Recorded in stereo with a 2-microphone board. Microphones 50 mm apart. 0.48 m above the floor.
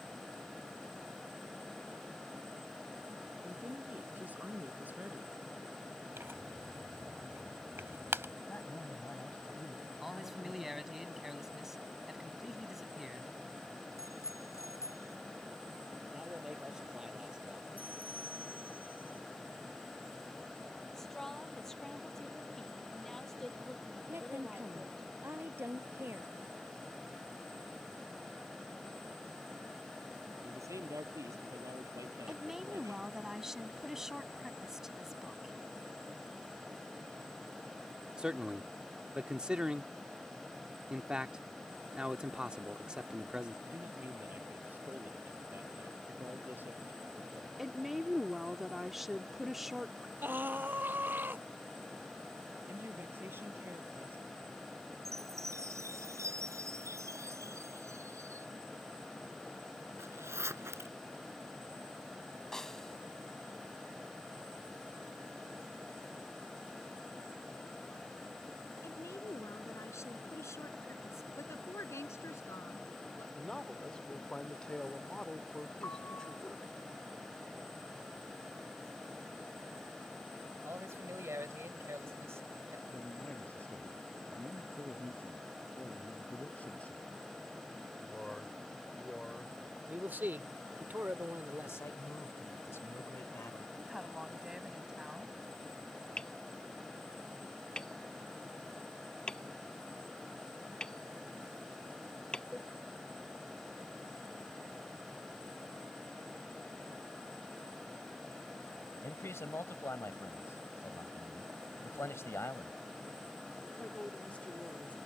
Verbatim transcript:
think it's just onions is ready. All his familiarity and carelessness had completely disappeared. Now we'll make our supply last one. Straw had scrambled to her feet and now stood looking at Let them come. I don't care. The same dark beast with a large white feather. It may be well that I should put a short preface to this book. Certainly, but considering, in fact, now it's impossible except in the present. It may be well that I should put a short. Ah! And your vexation carefully. It may be well that I should put a short preface. But the four gangsters gone. The novelist will find the tale a model for his future work. All his familiarity and carelessness. Or, or... We will see. We tore everyone on the left side and moved them. It's no great matter. We've had a long day of it in town. Increase and multiply, my friends, said my family. Replenish the island.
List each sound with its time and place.
3.4 s a woman speaking: 35° right (ahead or behind)
6.2 s tearing paper: 55° right (ahead or behind)
8.5 s a man speaking: 30° left (ahead or behind)
10.0 s a man speaking: 5° right (ahead or behind)
14.0 s a bicycle bell: 85° left
16.1 s a man speaking: 15° right (ahead or behind)
17.8 s a bell: 30° right (ahead or behind)
20.9 s a woman speaking: 10° left (ahead or behind)
24.1 s a woman speaking: 50° right (ahead or behind)
30.4 s a man speaking: 85° right
32.3 s a woman speaking: 10° right (ahead or behind)
38.2 s a man speaking: 20° right (ahead or behind)
43.7 s a man speaking: 40° right (ahead or behind)
47.6 s a woman speaking: 5° right (ahead or behind)
50.2 s a scream: 40° right (ahead or behind)
52.7 s a woman speaking: 45° right (ahead or behind)
55.0 s a chime: 75° right (ahead or behind)
60.0 s a zipper: 60° right (ahead or behind)
62.5 s a snare drum: 10° left (ahead or behind)
68.8 s a woman speaking: 70° left (ahead or behind)
71.4 s a woman speaking: 65° left (ahead or behind)
73.3 s a man speaking: 15° left (ahead or behind)
75.8 s a piano: 55° left (ahead or behind)
80.6 s a man speaking: 60° right (ahead or behind)
82.9 s a man speaking: 30° left (ahead or behind)
88.0 s a man speaking: 10° left (ahead or behind)
89.9 s a man speaking: 40° right (ahead or behind)
91.6 s a man speaking: 60° left (ahead or behind)
93.8 s a woman speaking: 10° right (ahead or behind)
96.2 s hammering: 15° left (ahead or behind)
102.5 s a cowbell: 10° right (ahead or behind)
109.0 s a man speaking: 60° left (ahead or behind)
113.7 s a woman speaking: 30° left (ahead or behind)